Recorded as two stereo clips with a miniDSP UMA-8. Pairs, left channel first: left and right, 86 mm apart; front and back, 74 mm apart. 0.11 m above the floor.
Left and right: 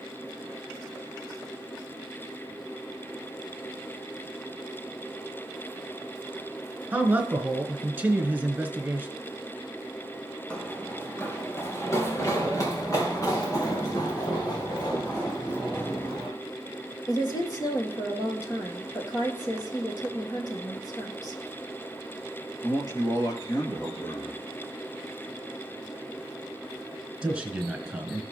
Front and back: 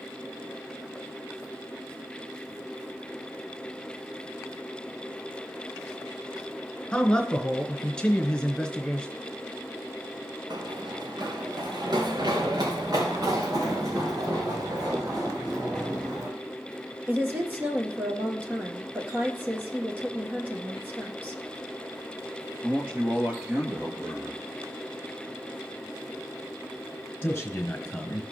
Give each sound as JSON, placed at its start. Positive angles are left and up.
{"t": 6.9, "sound": "a man speaking", "azimuth_deg": -60, "distance_m": 1.3}
{"t": 10.5, "sound": "running footsteps", "azimuth_deg": 160, "distance_m": 2.0}
{"t": 17.1, "sound": "a woman speaking", "azimuth_deg": 120, "distance_m": 1.9}
{"t": 22.6, "sound": "a man speaking", "azimuth_deg": 120, "distance_m": 2.5}
{"t": 27.2, "sound": "a man speaking", "azimuth_deg": -25, "distance_m": 1.3}